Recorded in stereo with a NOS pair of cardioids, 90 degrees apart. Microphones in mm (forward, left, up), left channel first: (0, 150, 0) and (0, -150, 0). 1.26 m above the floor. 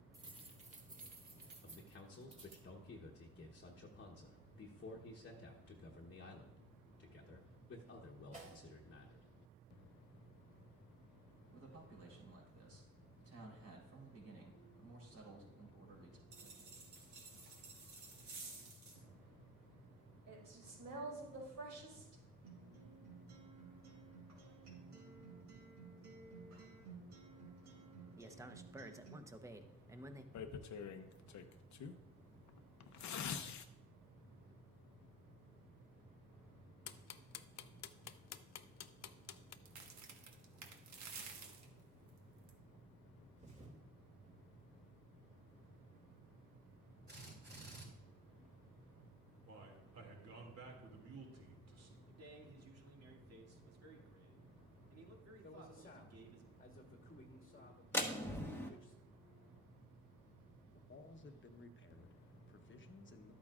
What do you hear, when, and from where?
0.1 s keys jangling: 10° right, 1.2 m; by 2.6 s 40° right, 2.5 m
1.6 s a man speaking: 35° left, 1.1 m
8.3 s a snare drum: 25° right, 4 m
11.5 s a man speaking: 50° right, 4 m
16.3 s a dropped coin: 65° right, 4 m
20.3 s a woman speaking: 60° right, 4.5 m
22.4 s a guitar: 65° right, 4 m
28.2 s a man speaking: 10° right, 0.9 m
30.3 s tearing paper: 65° left, 0.8 m
36.9 s ticking: 55° left, 0.6 m
39.6 s a crack: 55° right, 1.5 m
43.4 s a thud: 25° right, 2 m
47.1 s a drill: 35° right, 4.5 m
49.5 s a man speaking: 50° right, 2.5 m
52.1 s a man speaking: 50° right, 2.5 m
55.4 s a man speaking: 30° left, 1.3 m
57.9 s a door slam: 5° left, 1.2 m
60.7 s a man speaking: 35° left, 1.0 m